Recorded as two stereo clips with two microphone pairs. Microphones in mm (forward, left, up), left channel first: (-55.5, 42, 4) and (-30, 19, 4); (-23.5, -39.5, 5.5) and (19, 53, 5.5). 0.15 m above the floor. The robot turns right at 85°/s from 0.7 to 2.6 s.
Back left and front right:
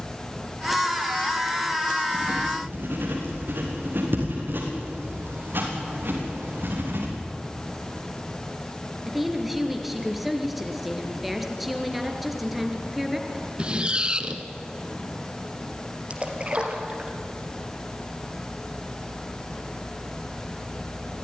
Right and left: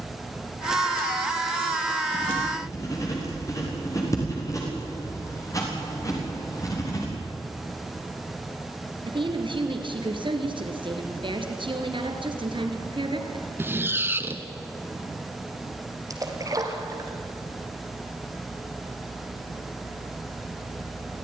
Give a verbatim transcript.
At the end of a few weeks, she grew so used to the state of affairs that she only got up just in time to prepare breakfast.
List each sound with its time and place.
2.1 s writing: 95° right, 7 m; by 7.1 s 55° right, 7 m
9.1 s a woman speaking: 45° left, 3 m
13.6 s a squeak: 5° left, 1.2 m
16.1 s a splash: 15° left, 2.5 m